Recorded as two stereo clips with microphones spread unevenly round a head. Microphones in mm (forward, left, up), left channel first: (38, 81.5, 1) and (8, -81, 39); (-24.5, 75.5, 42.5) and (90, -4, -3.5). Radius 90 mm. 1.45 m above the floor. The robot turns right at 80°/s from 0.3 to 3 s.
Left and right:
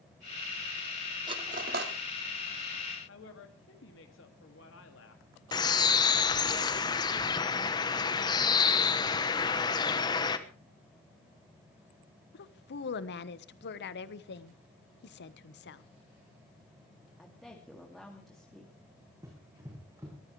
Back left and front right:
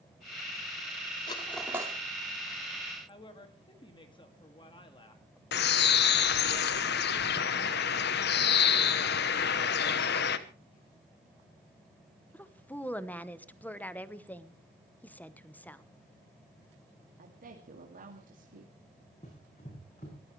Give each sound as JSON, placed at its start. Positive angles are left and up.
{"t": 1.3, "sound": "cutlery clinking", "azimuth_deg": -160, "distance_m": 1.7}
{"t": 3.1, "sound": "a woman speaking", "azimuth_deg": 90, "distance_m": 2.5}
{"t": 5.5, "sound": "a bird", "azimuth_deg": 145, "distance_m": 1.0}
{"t": 12.3, "sound": "a woman speaking", "azimuth_deg": 65, "distance_m": 1.2}
{"t": 17.2, "sound": "a woman speaking", "azimuth_deg": -10, "distance_m": 2.5}
{"t": 19.2, "sound": "running footsteps", "azimuth_deg": -170, "distance_m": 5.0}